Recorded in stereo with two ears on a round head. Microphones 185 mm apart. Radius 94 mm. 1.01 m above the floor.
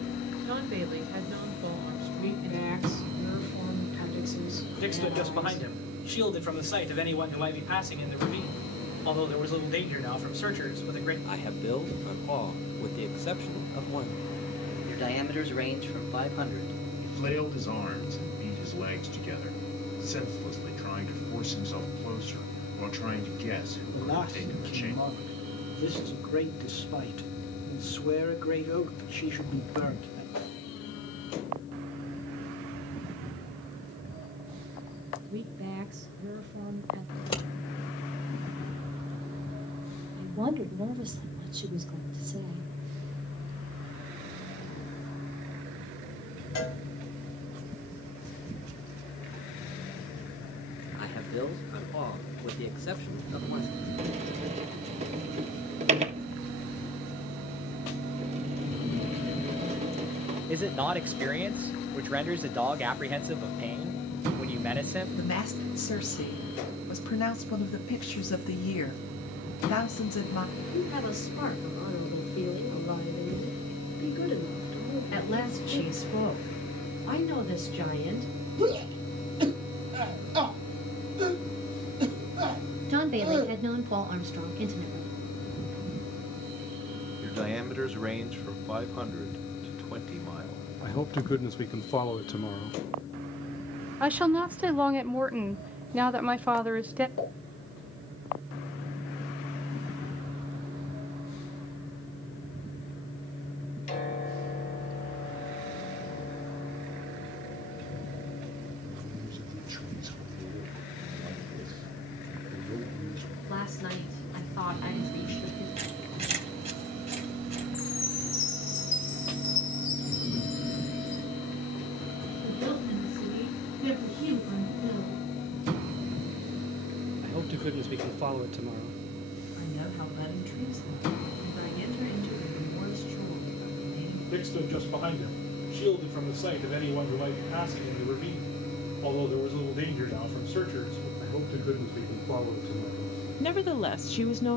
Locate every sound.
0.4 s a woman speaking: 50° right (ahead or behind), 1.3 m
2.2 s a woman speaking: 70° left (ahead or behind), 7 m
4.8 s a man speaking: 80° left, 3 m
11.2 s a man speaking: 30° left (ahead or behind), 0.6 m
14.9 s a man speaking: 35° left (ahead or behind), 1.7 m
17.0 s a man speaking: 60° left (ahead or behind), 4 m
23.9 s a man speaking: 80° left, 2.5 m
30.3 s a whoosh: 80° left, 4 m
35.3 s a woman speaking: 55° right (ahead or behind), 1.3 m
37.1 s scissors: 25° left (ahead or behind), 2.5 m
40.2 s a woman speaking: 25° right (ahead or behind), 1.9 m
46.5 s a cowbell: 65° left (ahead or behind), 1.8 m
51.0 s a man speaking: 60° left (ahead or behind), 1.2 m
54.0 s a sliding door: 35° right (ahead or behind), 1.3 m
60.5 s a man speaking: 5° right (ahead or behind), 0.6 m
65.2 s a woman speaking: 75° left (ahead or behind), 1.4 m
70.6 s a woman speaking: 80° left, 4.5 m
75.1 s a woman speaking: 70° left (ahead or behind), 4 m
78.6 s a shout: 25° right (ahead or behind), 2.5 m
82.9 s a woman speaking: 35° right (ahead or behind), 1.7 m
87.2 s a man speaking: 5° right (ahead or behind), 0.8 m
90.8 s a man speaking: 20° left (ahead or behind), 0.5 m
94.0 s a woman speaking: 5° right (ahead or behind), 0.5 m
97.2 s a pop: 65° left (ahead or behind), 3.5 m
103.9 s a piano: 35° left (ahead or behind), 3.5 m
108.8 s a man speaking: 20° right (ahead or behind), 2.5 m
113.5 s a woman speaking: 60° left (ahead or behind), 2.5 m
115.8 s a squeak: 30° right (ahead or behind), 2.0 m
117.7 s a chime: 85° left, 5 m
122.4 s a woman speaking: 65° left (ahead or behind), 6.5 m
127.2 s a man speaking: 30° right (ahead or behind), 0.6 m
129.6 s a woman speaking: 65° left (ahead or behind), 7 m
134.3 s a man speaking: 50° left (ahead or behind), 3 m
141.2 s a man speaking: 75° left (ahead or behind), 4 m
143.4 s a woman speaking: 30° left (ahead or behind), 0.6 m